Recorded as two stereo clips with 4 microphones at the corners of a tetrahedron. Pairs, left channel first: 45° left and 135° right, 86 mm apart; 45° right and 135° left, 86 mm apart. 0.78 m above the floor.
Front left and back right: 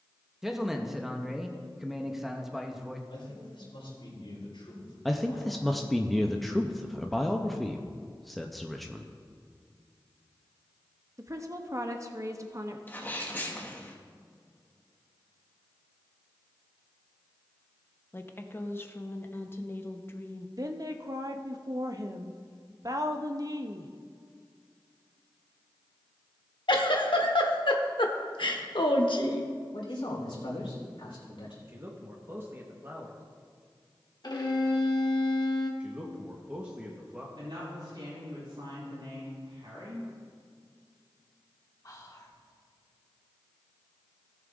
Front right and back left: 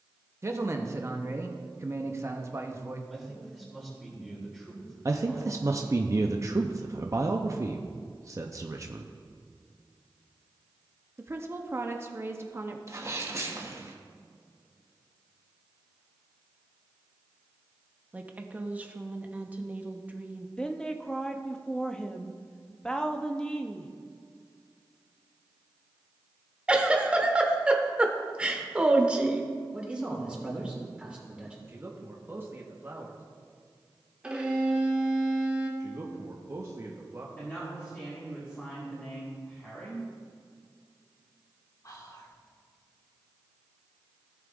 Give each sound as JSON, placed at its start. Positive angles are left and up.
{"t": 0.4, "sound": "a man speaking", "azimuth_deg": 140, "distance_m": 0.8}
{"t": 3.1, "sound": "a man speaking", "azimuth_deg": 50, "distance_m": 3.5}
{"t": 5.0, "sound": "a man speaking", "azimuth_deg": 135, "distance_m": 0.6}
{"t": 11.2, "sound": "a woman speaking", "azimuth_deg": -175, "distance_m": 0.7}
{"t": 12.9, "sound": "a sneeze", "azimuth_deg": 105, "distance_m": 1.3}
{"t": 18.1, "sound": "a woman speaking", "azimuth_deg": 80, "distance_m": 0.8}
{"t": 20.6, "sound": "a woman speaking", "azimuth_deg": -120, "distance_m": 0.6}
{"t": 26.7, "sound": "a giggle", "azimuth_deg": 60, "distance_m": 0.9}
{"t": 29.7, "sound": "a man speaking", "azimuth_deg": 60, "distance_m": 3.5}
{"t": 31.7, "sound": "a man speaking", "azimuth_deg": 180, "distance_m": 1.1}
{"t": 34.2, "sound": "a violin", "azimuth_deg": 60, "distance_m": 1.3}
{"t": 35.8, "sound": "a man speaking", "azimuth_deg": 160, "distance_m": 1.0}
{"t": 37.4, "sound": "a woman speaking", "azimuth_deg": -110, "distance_m": 3.5}
{"t": 41.8, "sound": "whispering", "azimuth_deg": 0, "distance_m": 1.6}